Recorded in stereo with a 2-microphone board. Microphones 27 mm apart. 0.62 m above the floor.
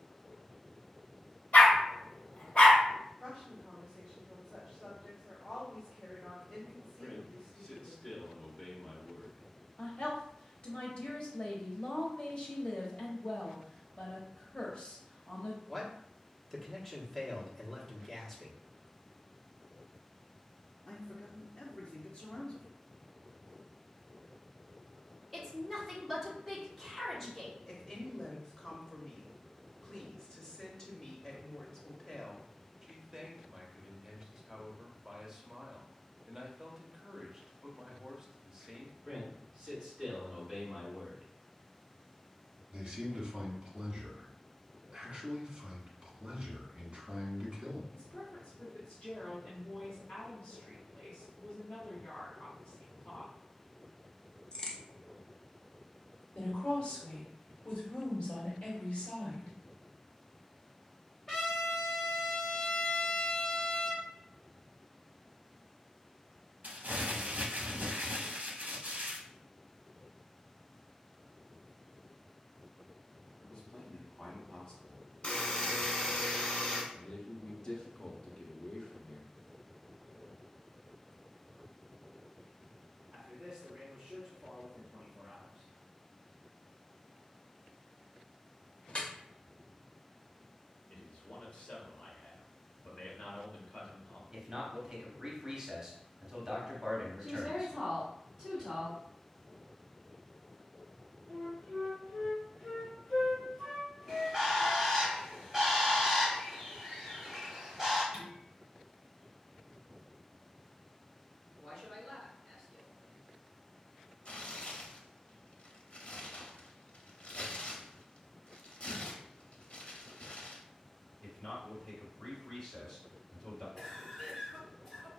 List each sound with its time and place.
1.5 s a dog barking: 80° left, 1.0 m; by 2.8 s 35° left (ahead or behind), 0.8 m
3.2 s a woman speaking: 15° right (ahead or behind), 1.4 m
7.0 s a man speaking: 25° left (ahead or behind), 1.2 m
9.8 s a woman speaking: 40° left (ahead or behind), 1.2 m
15.7 s a man speaking: 10° left (ahead or behind), 1.0 m
20.9 s a man speaking: 40° left (ahead or behind), 0.7 m
25.3 s a woman speaking: centre (ahead or behind), 1.2 m
27.7 s a woman speaking: 20° left (ahead or behind), 0.8 m
32.8 s a man speaking: 25° right (ahead or behind), 0.7 m
39.0 s a man speaking: 15° right (ahead or behind), 2.0 m
42.7 s a man speaking: 35° right (ahead or behind), 1.3 m
47.9 s a woman speaking: 30° left (ahead or behind), 1.4 m
54.5 s a crack: 25° left (ahead or behind), 0.6 m
56.4 s a woman speaking: 45° left (ahead or behind), 1.4 m
61.3 s a trumpet: 5° left (ahead or behind), 1.0 m
66.6 s crumpling: 85° right, 0.6 m
73.4 s a man speaking: 20° left (ahead or behind), 1.1 m
75.2 s a buzzer: 40° left (ahead or behind), 1.1 m
76.9 s a man speaking: 25° left (ahead or behind), 0.6 m
83.1 s a man speaking: 35° right (ahead or behind), 1.2 m
88.9 s dripping: 40° left (ahead or behind), 0.6 m
90.9 s a man speaking: 40° left (ahead or behind), 1.1 m
94.3 s a man speaking: 25° right (ahead or behind), 0.8 m
97.2 s a woman speaking: centre (ahead or behind), 1.8 m
101.3 s a flute: 10° left (ahead or behind), 1.3 m
104.1 s a bird: 5° right (ahead or behind), 1.0 m
108.1 s dishes clattering: 35° right (ahead or behind), 1.4 m
111.6 s a man speaking: 10° left (ahead or behind), 1.9 m
114.2 s tearing paper: 45° left (ahead or behind), 0.6 m
121.2 s a man speaking: 15° left (ahead or behind), 2 m
123.8 s a cough: 10° left (ahead or behind), 2.0 m